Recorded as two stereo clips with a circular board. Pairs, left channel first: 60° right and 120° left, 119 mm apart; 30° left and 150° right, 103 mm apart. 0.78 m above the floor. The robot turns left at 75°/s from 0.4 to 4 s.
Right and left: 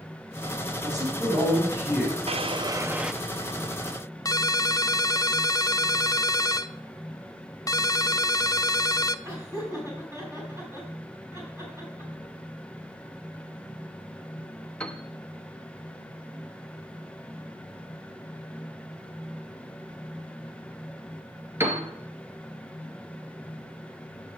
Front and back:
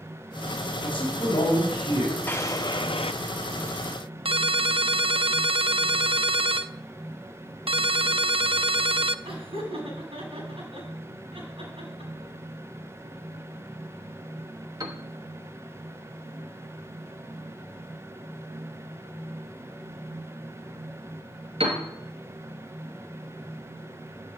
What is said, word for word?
Let's put on here.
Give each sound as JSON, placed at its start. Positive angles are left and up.
{"t": 0.8, "sound": "a man speaking", "azimuth_deg": 70, "distance_m": 5.0}
{"t": 2.3, "sound": "a drawer", "azimuth_deg": 100, "distance_m": 0.5}
{"t": 4.2, "sound": "a ringtone", "azimuth_deg": -120, "distance_m": 0.5}
{"t": 9.2, "sound": "laughter", "azimuth_deg": -175, "distance_m": 6.5}
{"t": 14.8, "sound": "a piano", "azimuth_deg": -135, "distance_m": 1.2}
{"t": 21.6, "sound": "a piano", "azimuth_deg": -170, "distance_m": 3.0}